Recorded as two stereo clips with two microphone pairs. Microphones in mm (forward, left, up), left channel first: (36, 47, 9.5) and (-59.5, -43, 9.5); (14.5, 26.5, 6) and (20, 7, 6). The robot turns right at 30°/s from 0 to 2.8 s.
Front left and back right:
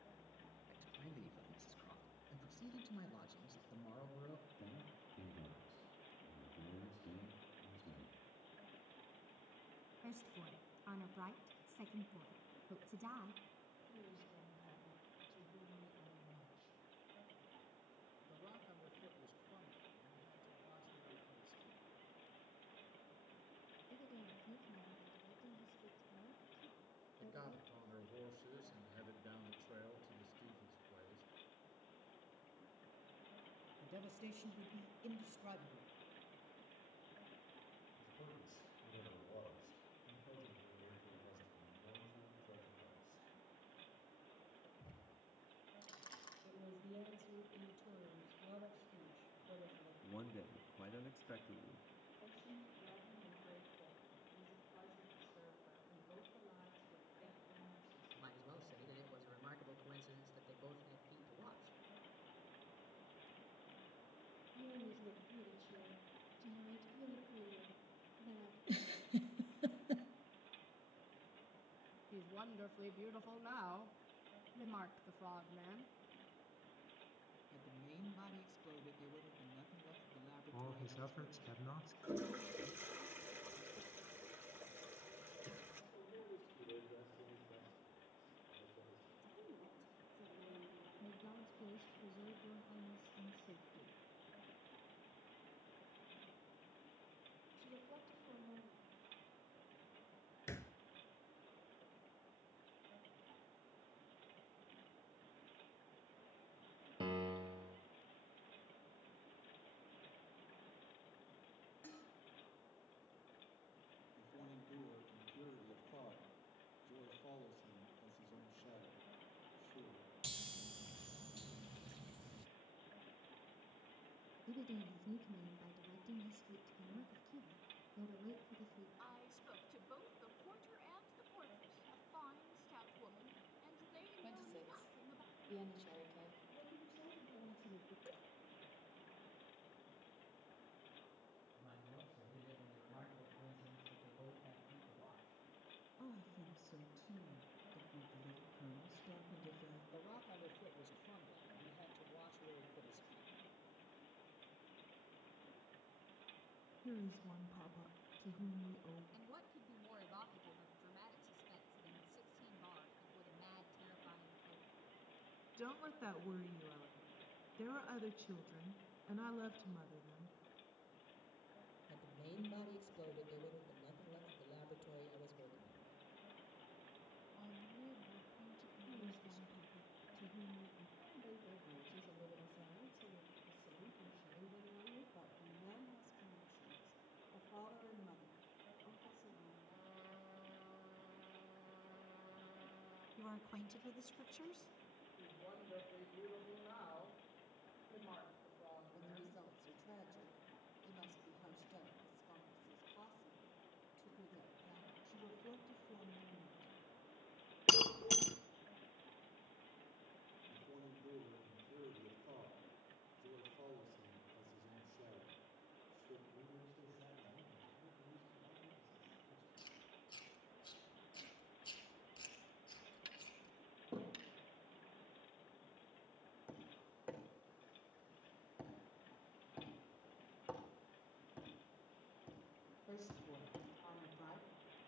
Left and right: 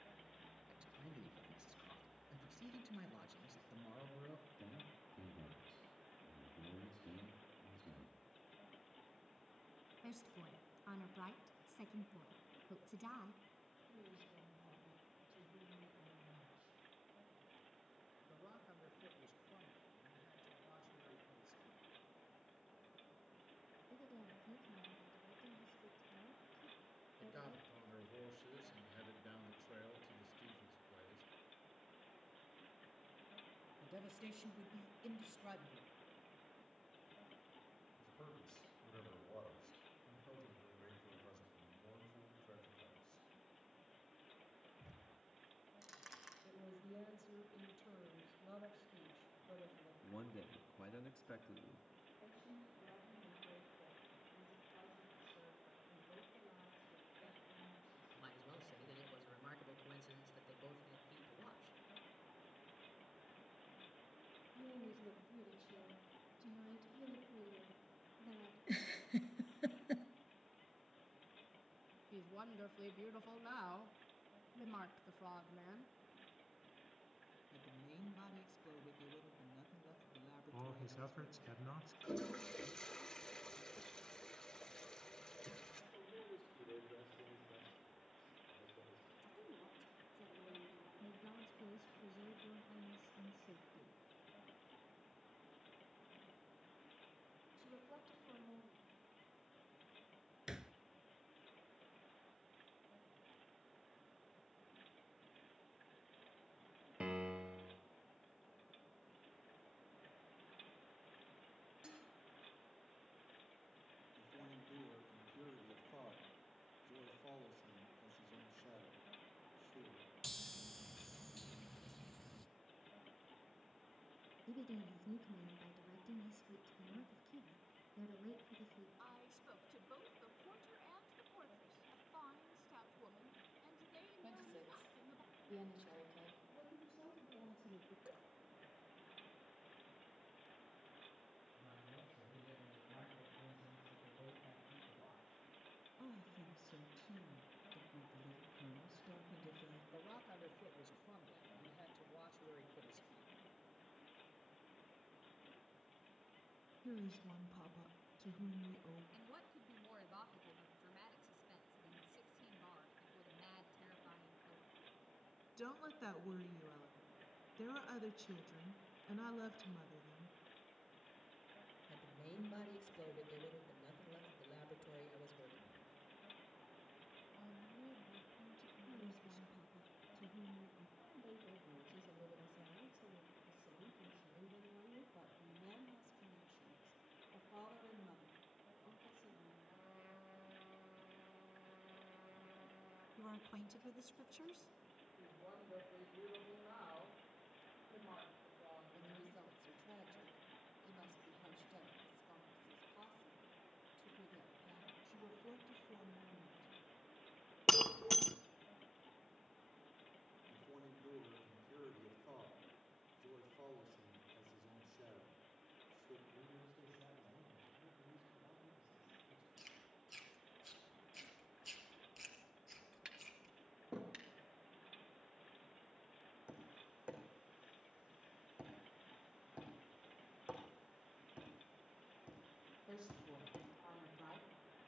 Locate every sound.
0.7 s a man speaking: 70° right, 2.5 m; by 4.5 s 5° right, 2.5 m
4.6 s a man speaking: 30° left, 3 m
10.0 s a woman speaking: 140° right, 1.2 m
13.9 s a woman speaking: 55° right, 5.5 m
18.3 s a man speaking: 110° right, 2 m
23.9 s a woman speaking: 50° left, 4.5 m
27.2 s a man speaking: 170° right, 2 m
33.8 s a man speaking: 140° right, 2.5 m
38.0 s a man speaking: 35° left, 6 m
44.8 s ticking: 10° right, 3 m
46.4 s a woman speaking: 150° right, 4 m
50.0 s a man speaking: 90° left, 1.2 m
52.2 s a woman speaking: 50° right, 8 m
58.1 s a man speaking: 175° right, 2 m
64.5 s a woman speaking: 110° right, 5 m
68.7 s a giggle: 170° right, 0.7 m
72.1 s a woman speaking: 155° right, 1.0 m
77.5 s a woman speaking: 135° left, 1.1 m
80.5 s a man speaking: 25° left, 1.1 m
82.0 s a toilet flushing: 155° left, 1.2 m
85.9 s a man speaking: 25° left, 9 m
89.2 s a woman speaking: 155° right, 5 m
91.0 s a woman speaking: 15° left, 1.9 m
97.6 s a woman speaking: 115° right, 5.5 m
100.5 s a thud: 20° right, 0.7 m
107.0 s a piano: 90° right, 1.5 m
111.8 s dishes clattering: 35° right, 5 m
114.2 s a man speaking: 15° left, 4 m
120.2 s a chime: straight behind, 0.6 m
124.5 s a woman speaking: 175° left, 2.5 m
129.0 s a woman speaking: 60° right, 1.2 m
134.2 s a woman speaking: 50° right, 4.5 m
136.5 s a woman speaking: 10° left, 3.5 m
138.1 s dripping: 60° right, 2.5 m
141.6 s a man speaking: 65° right, 9.5 m
146.0 s a woman speaking: 55° left, 1.6 m
149.9 s a man speaking: 35° left, 2 m
156.8 s a woman speaking: 85° left, 1.1 m
159.1 s a woman speaking: 95° right, 1.2 m
165.6 s a woman speaking: 175° left, 1.1 m
171.9 s a woman speaking: 55° left, 2.5 m
177.4 s a woman speaking: 145° left, 1.2 m
178.9 s a woman speaking: 40° left, 1.2 m
181.0 s a woman speaking: 60° right, 3.5 m
185.1 s a woman speaking: 30° right, 4 m
189.7 s a trumpet: 85° right, 2.5 m
193.2 s a woman speaking: 40° right, 1.0 m
195.2 s a woman speaking: 40° right, 9 m
198.9 s a woman speaking: 20° right, 4 m
205.1 s a woman speaking: 10° right, 3 m
207.7 s breaking glass: 25° left, 0.9 m
210.5 s a man speaking: 130° right, 6.5 m
216.3 s a man speaking: 105° right, 5.5 m
219.6 s chewing: 5° right, 3.5 m
223.1 s tapping: 100° right, 2.5 m
226.5 s tapping: 60° right, 3.5 m
232.9 s a woman speaking: 20° right, 5 m